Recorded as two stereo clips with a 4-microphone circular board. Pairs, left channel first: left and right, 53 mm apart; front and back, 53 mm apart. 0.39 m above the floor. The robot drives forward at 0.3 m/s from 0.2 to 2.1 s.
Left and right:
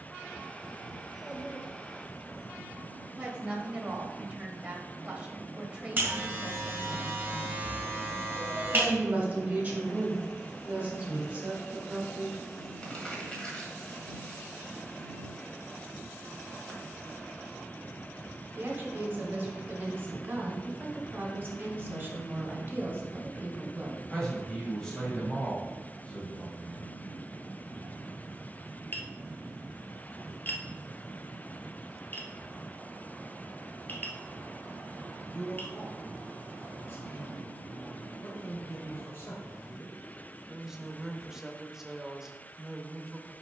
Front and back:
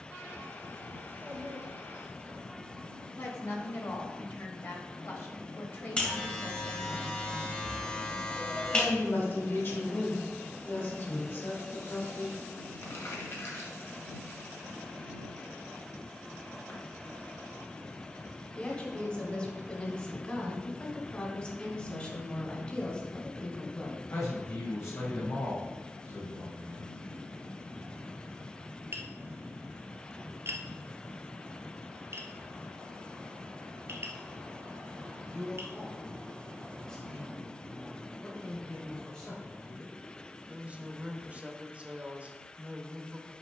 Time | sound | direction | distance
1.0 | a child speaking | 170° right | 0.8 m
3.2 | a woman speaking | 25° right | 1.4 m
6.0 | a buzzer | 60° right | 1.6 m
8.7 | a woman speaking | 35° right | 2.0 m
12.8 | crumpling | 20° left | 1.8 m
18.6 | a woman speaking | 65° right | 1.7 m
24.1 | a man speaking | 20° left | 2 m
28.9 | tapping | 140° left | 1.2 m
35.3 | a man speaking | 70° left | 1.3 m
40.5 | a woman speaking | 160° right | 0.8 m